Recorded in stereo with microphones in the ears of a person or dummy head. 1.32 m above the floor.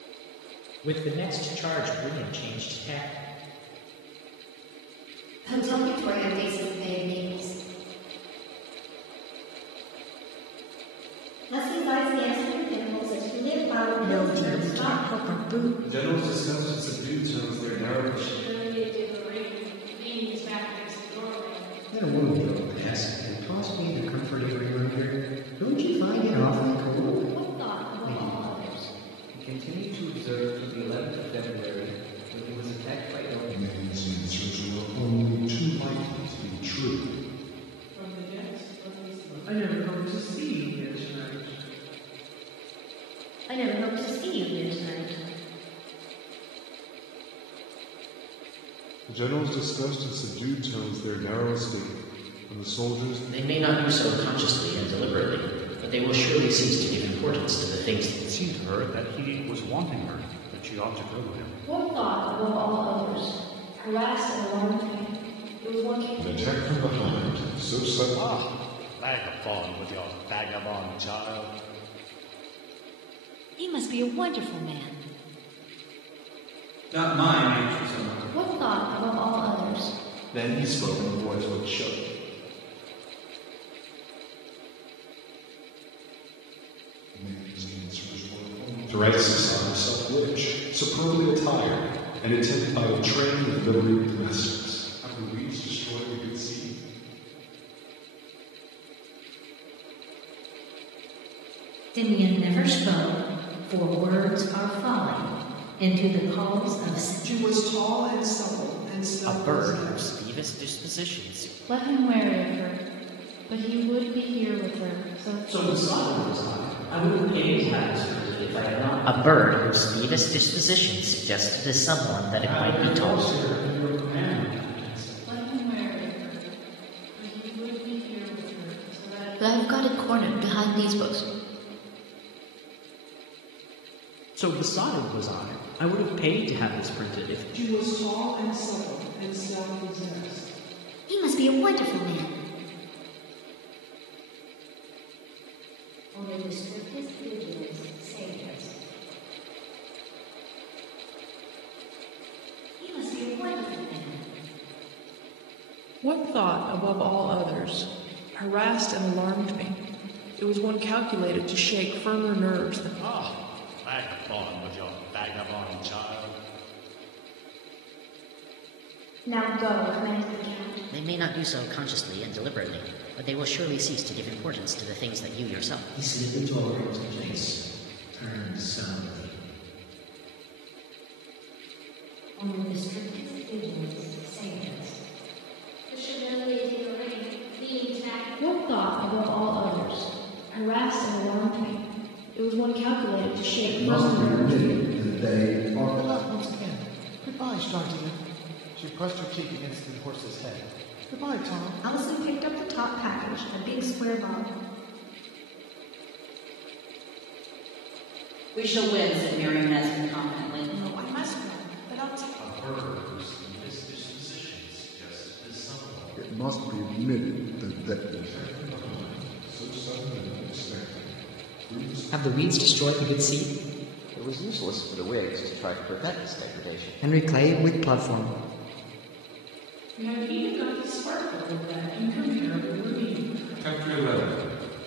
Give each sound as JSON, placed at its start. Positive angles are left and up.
{"t": 0.8, "sound": "a man speaking", "side_deg": 40, "distance_m": 0.6}
{"t": 5.5, "sound": "a woman speaking", "side_deg": -85, "distance_m": 3.0}
{"t": 11.5, "sound": "a woman speaking", "side_deg": 30, "distance_m": 1.9}
{"t": 14.0, "sound": "a woman speaking", "side_deg": 10, "distance_m": 0.9}
{"t": 15.8, "sound": "a man speaking", "side_deg": 15, "distance_m": 1.6}
{"t": 18.1, "sound": "a woman speaking", "side_deg": -65, "distance_m": 3.0}
{"t": 21.9, "sound": "a man speaking", "side_deg": 75, "distance_m": 1.0}
{"t": 27.3, "sound": "a woman speaking", "side_deg": 55, "distance_m": 1.0}
{"t": 29.3, "sound": "a man speaking", "side_deg": -60, "distance_m": 0.9}
{"t": 33.5, "sound": "a man speaking", "side_deg": 50, "distance_m": 0.9}
{"t": 38.0, "sound": "a woman speaking", "side_deg": -45, "distance_m": 3.0}
{"t": 39.5, "sound": "a woman speaking", "side_deg": -15, "distance_m": 1.2}
{"t": 43.5, "sound": "a woman speaking", "side_deg": 5, "distance_m": 1.5}
{"t": 49.1, "sound": "a man speaking", "side_deg": 20, "distance_m": 0.7}
{"t": 53.3, "sound": "a man speaking", "side_deg": -50, "distance_m": 1.7}
{"t": 58.2, "sound": "a man speaking", "side_deg": -50, "distance_m": 0.8}
{"t": 61.7, "sound": "a woman speaking", "side_deg": -25, "distance_m": 3.0}
{"t": 66.2, "sound": "a man speaking", "side_deg": -30, "distance_m": 1.4}
{"t": 68.2, "sound": "a man speaking", "side_deg": 20, "distance_m": 0.6}
{"t": 73.6, "sound": "a woman speaking", "side_deg": -30, "distance_m": 0.7}
{"t": 76.9, "sound": "a man speaking", "side_deg": -50, "distance_m": 2.5}
{"t": 78.3, "sound": "a woman speaking", "side_deg": -70, "distance_m": 0.9}
{"t": 80.3, "sound": "a man speaking", "side_deg": 5, "distance_m": 1.3}
{"t": 87.1, "sound": "a man speaking", "side_deg": -45, "distance_m": 1.8}
{"t": 88.9, "sound": "a man speaking", "side_deg": 35, "distance_m": 1.1}
{"t": 95.0, "sound": "a man speaking", "side_deg": -10, "distance_m": 3.5}
{"t": 102.0, "sound": "a woman speaking", "side_deg": -55, "distance_m": 1.6}
{"t": 107.2, "sound": "a woman speaking", "side_deg": -85, "distance_m": 2.0}
{"t": 109.3, "sound": "a man speaking", "side_deg": -45, "distance_m": 0.6}
{"t": 111.7, "sound": "a woman speaking", "side_deg": -40, "distance_m": 0.7}
{"t": 115.5, "sound": "a woman speaking", "side_deg": 25, "distance_m": 2.5}
{"t": 119.1, "sound": "a man speaking", "side_deg": 15, "distance_m": 0.8}
{"t": 122.3, "sound": "a man speaking", "side_deg": -50, "distance_m": 3.0}
{"t": 125.3, "sound": "a woman speaking", "side_deg": -60, "distance_m": 2.5}
{"t": 129.4, "sound": "a woman speaking", "side_deg": -85, "distance_m": 0.9}
{"t": 134.4, "sound": "a woman speaking", "side_deg": 60, "distance_m": 0.6}
{"t": 137.5, "sound": "a woman speaking", "side_deg": 40, "distance_m": 1.2}
{"t": 141.1, "sound": "a woman speaking", "side_deg": 80, "distance_m": 0.8}
{"t": 146.1, "sound": "a woman speaking", "side_deg": -35, "distance_m": 2.5}
{"t": 152.8, "sound": "a woman speaking", "side_deg": -10, "distance_m": 2.5}
{"t": 156.0, "sound": "a woman speaking", "side_deg": -45, "distance_m": 0.6}
{"t": 163.0, "sound": "a man speaking", "side_deg": -70, "distance_m": 1.0}
{"t": 169.3, "sound": "a woman speaking", "side_deg": 20, "distance_m": 1.7}
{"t": 170.9, "sound": "a man speaking", "side_deg": -55, "distance_m": 0.6}
{"t": 175.9, "sound": "a man speaking", "side_deg": 60, "distance_m": 1.5}
{"t": 182.4, "sound": "a woman speaking", "side_deg": -5, "distance_m": 3.5}
{"t": 185.9, "sound": "a woman speaking", "side_deg": 60, "distance_m": 2.5}
{"t": 188.4, "sound": "a woman speaking", "side_deg": 45, "distance_m": 0.6}
{"t": 193.7, "sound": "a man speaking", "side_deg": 10, "distance_m": 1.7}
{"t": 196.0, "sound": "a man speaking", "side_deg": -25, "distance_m": 0.8}
{"t": 201.8, "sound": "a woman speaking", "side_deg": 85, "distance_m": 1.0}
{"t": 208.6, "sound": "a woman speaking", "side_deg": -10, "distance_m": 3.0}
{"t": 210.7, "sound": "a woman speaking", "side_deg": -70, "distance_m": 1.4}
{"t": 212.4, "sound": "a man speaking", "side_deg": 5, "distance_m": 3.5}
{"t": 216.2, "sound": "a man speaking", "side_deg": 15, "distance_m": 0.8}
{"t": 218.1, "sound": "a man speaking", "side_deg": -45, "distance_m": 1.5}
{"t": 222.1, "sound": "a man speaking", "side_deg": 25, "distance_m": 0.8}
{"t": 224.2, "sound": "a man speaking", "side_deg": 20, "distance_m": 0.6}
{"t": 227.0, "sound": "a man speaking", "side_deg": 60, "distance_m": 0.5}
{"t": 230.0, "sound": "a woman speaking", "side_deg": -50, "distance_m": 3.5}
{"t": 233.6, "sound": "a man speaking", "side_deg": -80, "distance_m": 2.5}